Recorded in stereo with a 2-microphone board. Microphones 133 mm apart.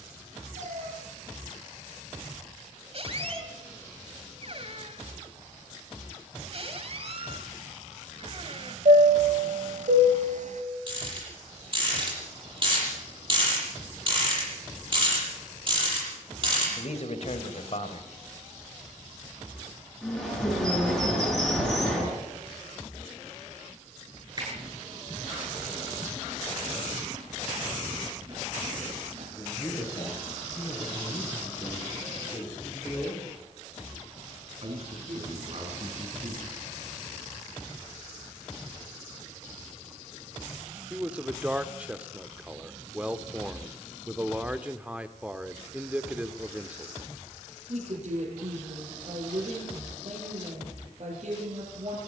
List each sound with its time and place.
0.6 s a cat meowing: 65° right (ahead or behind), 5 m; by 3.8 s 15° right (ahead or behind), 3.5 m
2.9 s a squeak: 50° right (ahead or behind), 1.6 m
8.8 s a chime: 65° right (ahead or behind), 1.2 m
10.9 s a rattle: 40° right (ahead or behind), 9.5 m
16.8 s a man speaking: 55° left (ahead or behind), 1.9 m
20.0 s a bird: 5° left (ahead or behind), 7.5 m
24.4 s a squeak: 30° right (ahead or behind), 9 m
29.3 s a man speaking: 20° left (ahead or behind), 8 m
34.6 s a man speaking: 55° right (ahead or behind), 5 m
40.9 s a man speaking: 10° right (ahead or behind), 0.8 m
47.7 s a woman speaking: 60° right (ahead or behind), 10 m